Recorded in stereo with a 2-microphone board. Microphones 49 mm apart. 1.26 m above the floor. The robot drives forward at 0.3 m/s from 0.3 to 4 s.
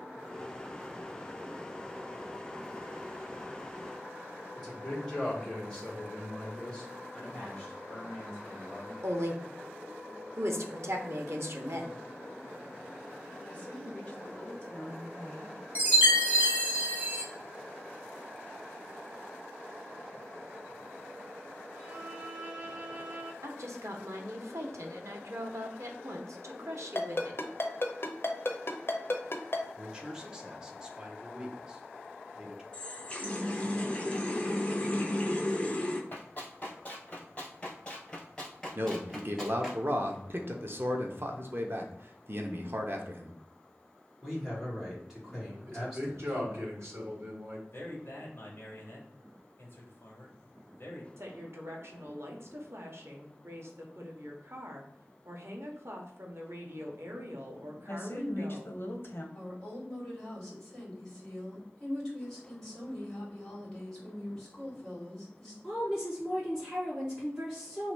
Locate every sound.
4.5 s a man speaking: 5° left (ahead or behind), 2 m
7.1 s a man speaking: 15° left (ahead or behind), 1.6 m
9.0 s a woman speaking: 65° right (ahead or behind), 0.8 m
13.4 s a woman speaking: 20° left (ahead or behind), 1.1 m
15.8 s a chime: 40° right (ahead or behind), 1.5 m
21.8 s a violin: 25° right (ahead or behind), 1.1 m
23.4 s a woman speaking: 80° right, 0.9 m
26.9 s a ringtone: 50° left (ahead or behind), 0.6 m
29.8 s a man speaking: 20° right (ahead or behind), 0.9 m
32.7 s a running tap: 20° left (ahead or behind), 0.7 m
36.1 s running footsteps: 30° left (ahead or behind), 2 m; by 39.8 s 10° right (ahead or behind), 1.2 m
38.8 s a man speaking: 50° right (ahead or behind), 0.6 m
44.2 s a man speaking: 10° right (ahead or behind), 2.5 m
45.7 s a man speaking: 65° right (ahead or behind), 1.6 m
47.7 s a man speaking: 40° left (ahead or behind), 1.6 m
51.2 s a woman speaking: 60° right (ahead or behind), 0.8 m
57.9 s a woman speaking: 45° left (ahead or behind), 1.0 m
59.4 s a woman speaking: 5° left (ahead or behind), 2.5 m
65.6 s a woman speaking: 10° right (ahead or behind), 2 m